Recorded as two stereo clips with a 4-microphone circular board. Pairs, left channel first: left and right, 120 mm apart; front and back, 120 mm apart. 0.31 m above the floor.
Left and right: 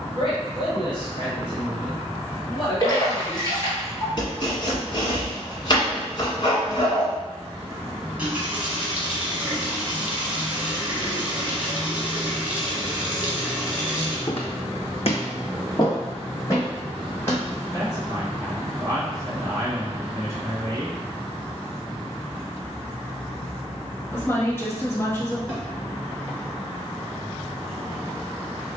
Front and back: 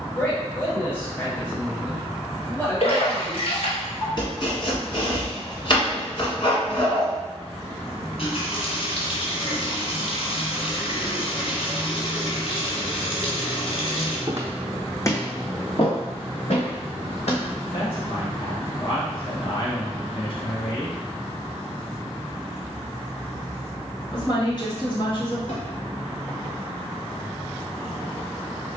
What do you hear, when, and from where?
0.1 s a man speaking: 70° left, 1.5 m
2.8 s a splash: 35° left, 1.6 m
4.2 s chopping: 45° left, 1.5 m
8.0 s a running tap: 10° right, 1.7 m
14.3 s footsteps: 125° left, 0.8 m; by 17.4 s 20° left, 3.5 m
17.7 s a man speaking: 35° left, 1.9 m
24.1 s a woman speaking: 25° left, 1.6 m
25.5 s a snare drum: straight ahead, 1.7 m